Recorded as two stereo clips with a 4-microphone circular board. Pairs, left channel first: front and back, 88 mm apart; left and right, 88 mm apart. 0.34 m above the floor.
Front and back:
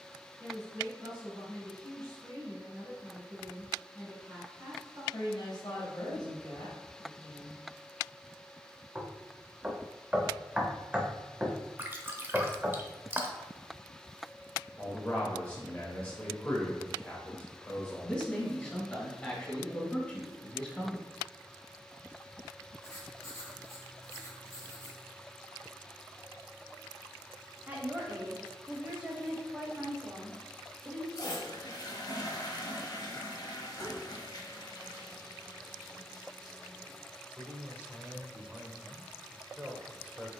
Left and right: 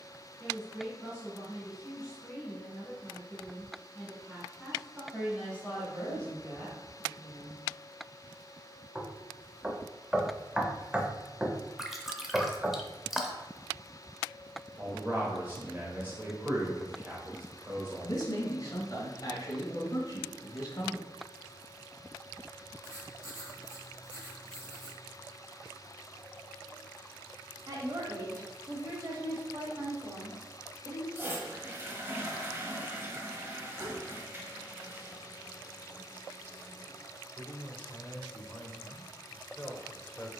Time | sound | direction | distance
0.4 | a woman speaking | 170° right | 1.8 m
5.1 | a woman speaking | 15° left | 2 m
8.9 | knocking | 135° right | 0.7 m
11.8 | dripping | 170° right | 0.6 m
14.8 | a man speaking | 50° right | 1.0 m
18.0 | a man speaking | 70° left | 1.5 m
22.8 | writing | 45° right | 1.8 m
27.7 | a woman speaking | 110° right | 1.3 m
31.1 | a toilet flushing | 30° right | 0.9 m
37.4 | a man speaking | 135° left | 0.9 m